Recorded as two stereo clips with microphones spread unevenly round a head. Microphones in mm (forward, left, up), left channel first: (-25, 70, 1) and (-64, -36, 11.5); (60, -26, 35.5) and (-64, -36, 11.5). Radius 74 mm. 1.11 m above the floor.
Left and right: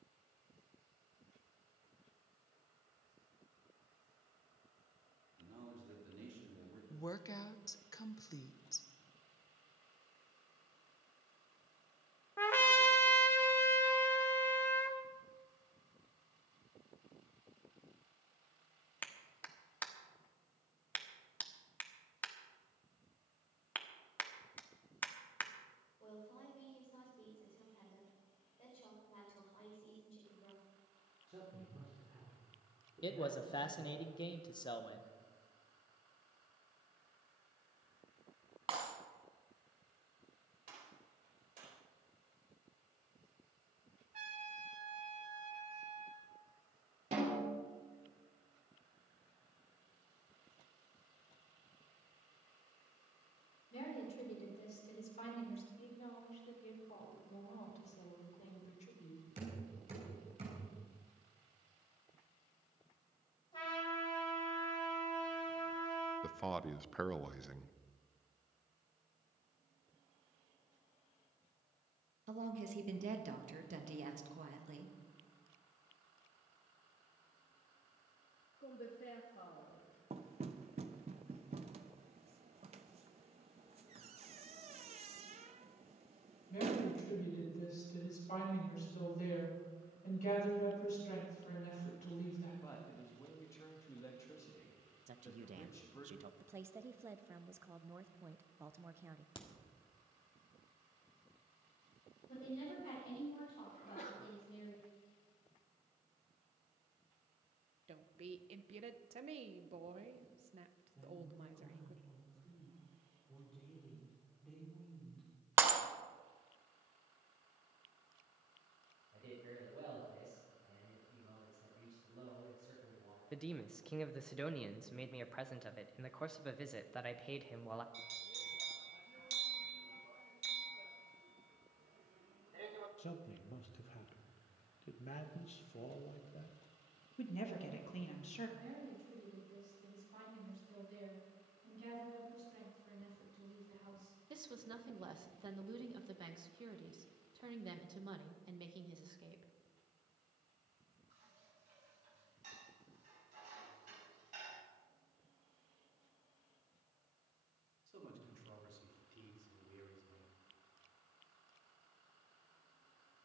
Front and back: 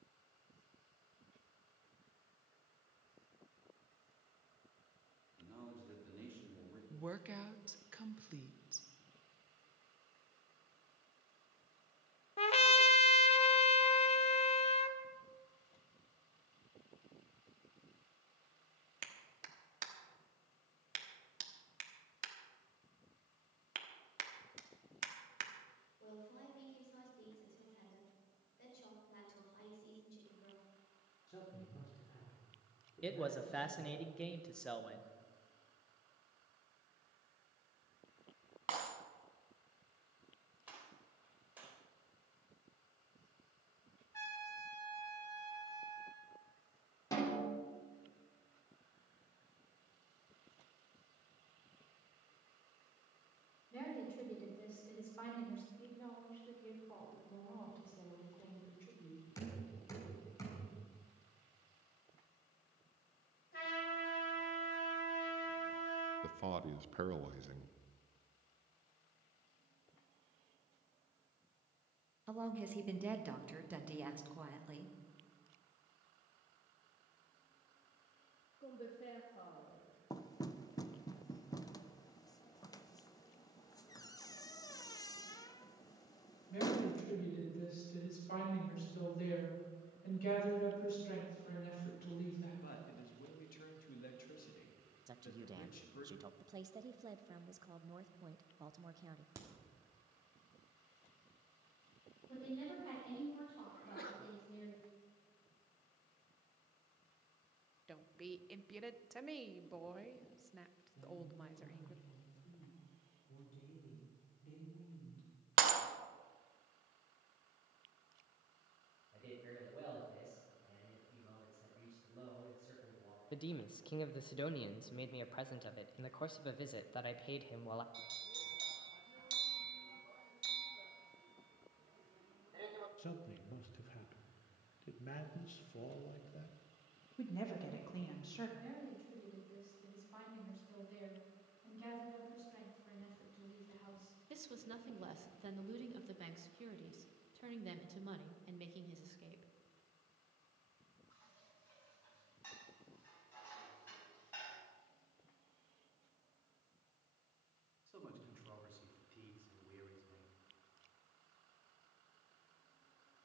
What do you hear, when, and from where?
5.4 s a man speaking: 100° right, 2.5 m
6.9 s a woman speaking: 115° left, 0.7 m
12.4 s a trumpet: 15° left, 0.7 m
19.0 s a clap: 145° left, 1.3 m
26.0 s a woman speaking: 15° left, 4 m
31.3 s a man speaking: 55° right, 2.5 m
33.0 s a man speaking: 95° left, 1.0 m
38.7 s breaking glass: 140° right, 5 m
40.7 s a gunshot: 95° right, 4 m
44.1 s a trumpet: 60° right, 6 m
47.1 s a snare drum: 60° right, 3.5 m
53.7 s a woman speaking: 85° left, 4.5 m
55.8 s a woman speaking: 80° left, 3.5 m
59.4 s knocking: 60° right, 6.5 m
63.5 s a trumpet: 5° left, 6 m
66.2 s a man speaking: 155° left, 0.6 m
72.3 s a woman speaking: 105° right, 1.7 m
78.6 s a woman speaking: 60° left, 1.7 m
80.1 s knocking: 60° right, 0.6 m
86.5 s a woman speaking: 35° left, 7.5 m
92.6 s a man speaking: straight ahead, 2.0 m
95.1 s a man speaking: 120° right, 0.8 m
96.4 s a woman speaking: 175° right, 0.7 m
99.3 s a crack: 110° left, 1.6 m
102.3 s a woman speaking: 60° left, 6 m
103.7 s a sneeze: 30° left, 1.9 m
107.9 s a woman speaking: 95° right, 0.9 m
111.0 s a woman speaking: 15° right, 4 m
115.6 s breaking glass: 175° right, 1.9 m
119.1 s a man speaking: 105° right, 5.5 m
123.3 s a man speaking: 5° left, 0.6 m
127.9 s a bell: 130° right, 1.3 m
133.0 s a man speaking: 40° left, 1.1 m
137.2 s a woman speaking: 70° left, 1.7 m
138.6 s a woman speaking: 100° right, 7 m
144.3 s a woman speaking: 155° right, 1.2 m
151.1 s dishes clattering: 65° right, 5.5 m
157.9 s a man speaking: 100° right, 3 m